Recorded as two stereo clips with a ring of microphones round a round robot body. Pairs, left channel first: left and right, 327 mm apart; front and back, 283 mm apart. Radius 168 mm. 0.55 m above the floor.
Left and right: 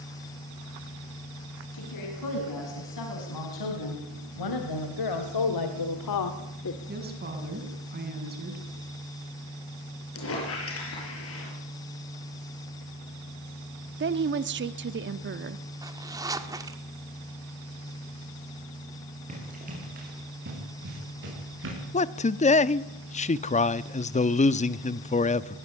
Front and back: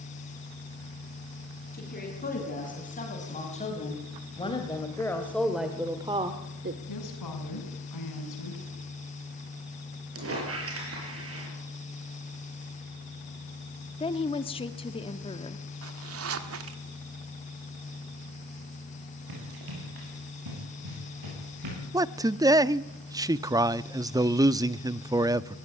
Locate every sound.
1.7 s a woman speaking: 60° left, 6 m; by 6.8 s 135° left, 1.7 m
6.9 s a woman speaking: 30° right, 5.5 m
10.2 s a squeak: 140° left, 7 m
14.0 s a woman speaking: 60° right, 1.0 m
15.8 s a zipper: 165° right, 1.7 m
19.3 s running footsteps: 160° right, 9 m; by 21.8 s 145° right, 11 m
21.9 s a man speaking: 120° left, 0.6 m